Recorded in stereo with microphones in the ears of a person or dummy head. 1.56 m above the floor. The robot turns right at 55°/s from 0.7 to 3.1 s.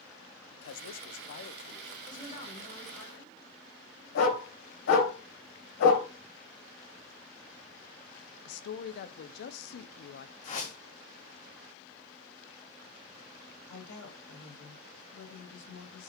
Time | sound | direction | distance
0.5 | a man speaking | 95° left | 0.8 m
2.0 | a woman speaking | 25° left | 4 m
4.2 | a dog barking | 60° left (ahead or behind) | 2.5 m
8.4 | a woman speaking | 50° left (ahead or behind) | 0.7 m
10.4 | a whoosh | 35° left (ahead or behind) | 3.5 m
13.7 | a woman speaking | 70° left (ahead or behind) | 3.5 m